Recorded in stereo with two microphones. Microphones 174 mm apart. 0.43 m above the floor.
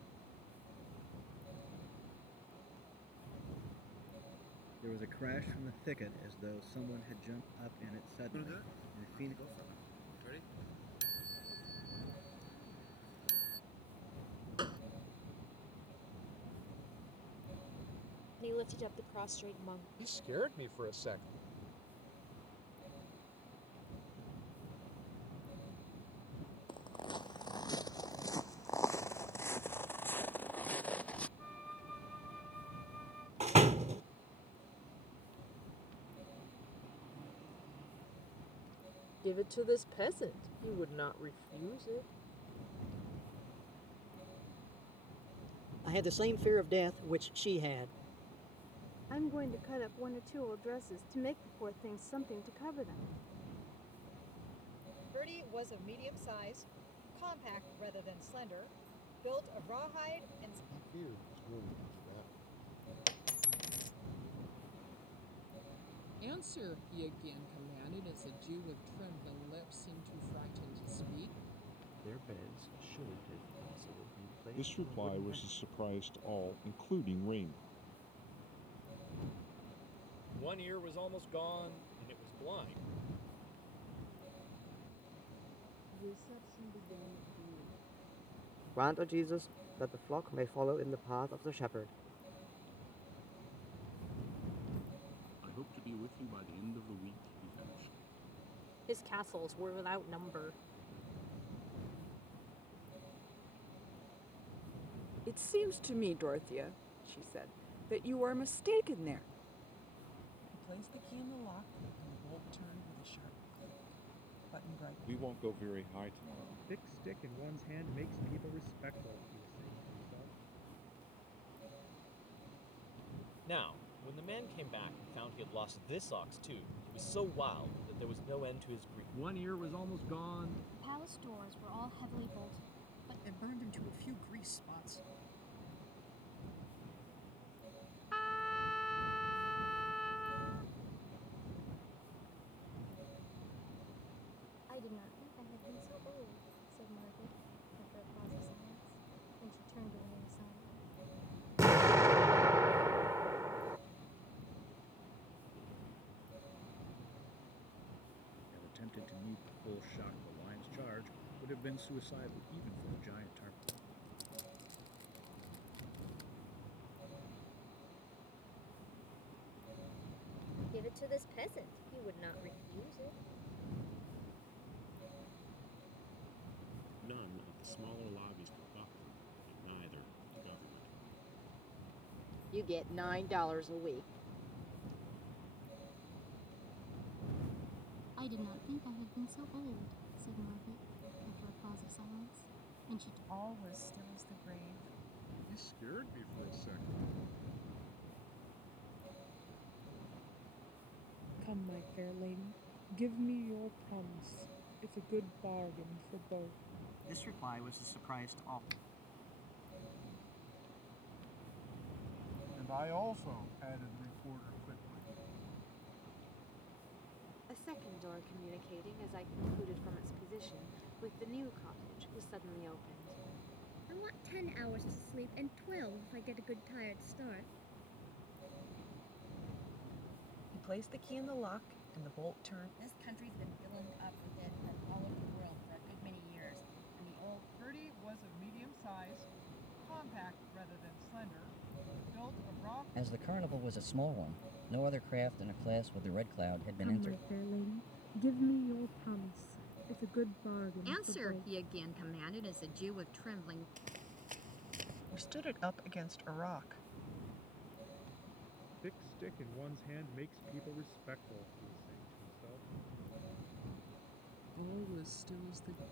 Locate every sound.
4.8 s a man speaking: 60° right (ahead or behind); by 9.3 s 80° right
8.3 s a bicycle bell: 80° left
14.6 s a gunshot: 25° right (ahead or behind)
18.4 s a woman speaking: 35° left (ahead or behind)
20.0 s a man speaking: 30° right (ahead or behind)
26.7 s footsteps: 25° left (ahead or behind); by 31.3 s 5° left (ahead or behind)
31.4 s a flute: centre (ahead or behind)
33.4 s a door slam: 40° right (ahead or behind)
39.2 s a woman speaking: 25° left (ahead or behind)
45.8 s a man speaking: 35° right (ahead or behind)
49.1 s a woman speaking: 15° left (ahead or behind)
55.1 s a woman speaking: 40° right (ahead or behind)
60.7 s a man speaking: 40° left (ahead or behind)
63.1 s a dropped coin: 45° left (ahead or behind)
66.2 s a woman speaking: 60° right (ahead or behind)
72.0 s a man speaking: 10° right (ahead or behind)
74.6 s a man speaking: 40° left (ahead or behind)
80.4 s a man speaking: 45° left (ahead or behind)
85.9 s a woman speaking: 45° right (ahead or behind)
88.8 s a man speaking: 10° right (ahead or behind)
95.4 s a man speaking: 30° right (ahead or behind)
98.9 s a woman speaking: 20° right (ahead or behind)
105.3 s a woman speaking: 10° right (ahead or behind)
110.5 s a woman speaking: 30° left (ahead or behind)
115.1 s a man speaking: 10° right (ahead or behind)
116.7 s a man speaking: 60° right (ahead or behind)
123.5 s a man speaking: 35° left (ahead or behind)
129.1 s a man speaking: 5° left (ahead or behind)
130.7 s a woman speaking: 25° right (ahead or behind)
133.2 s a woman speaking: 60° left (ahead or behind)
138.1 s a trumpet: centre (ahead or behind)
144.7 s a woman speaking: 15° left (ahead or behind)
151.6 s an explosion: 15° right (ahead or behind)
158.5 s a man speaking: 75° left (ahead or behind)
163.6 s crushing: 25° right (ahead or behind)
170.7 s a woman speaking: 55° left (ahead or behind)
177.0 s a man speaking: 45° right (ahead or behind)
182.5 s a woman speaking: 5° right (ahead or behind)
188.2 s a woman speaking: 25° right (ahead or behind)
193.3 s a woman speaking: 15° right (ahead or behind)
195.5 s a man speaking: 60° left (ahead or behind)
201.4 s a woman speaking: 55° right (ahead or behind)
207.1 s a man speaking: 10° left (ahead or behind)
208.7 s a finger snap: 25° right (ahead or behind)
212.6 s a man speaking: 15° right (ahead or behind)
217.5 s a woman speaking: 5° right (ahead or behind)
223.9 s a woman speaking: 80° right
230.5 s a woman speaking: 5° left (ahead or behind)
232.8 s a woman speaking: 60° right (ahead or behind)
237.6 s a woman speaking: 5° right (ahead or behind)
242.9 s a man speaking: 55° right (ahead or behind)
246.8 s a woman speaking: 75° left (ahead or behind)
250.8 s a woman speaking: 5° right (ahead or behind)
253.8 s running footsteps: 45° right (ahead or behind); by 255.0 s 50° right (ahead or behind)
255.1 s a woman speaking: 5° right (ahead or behind)
258.8 s a man speaking: 5° right (ahead or behind)
264.6 s a woman speaking: 65° right (ahead or behind)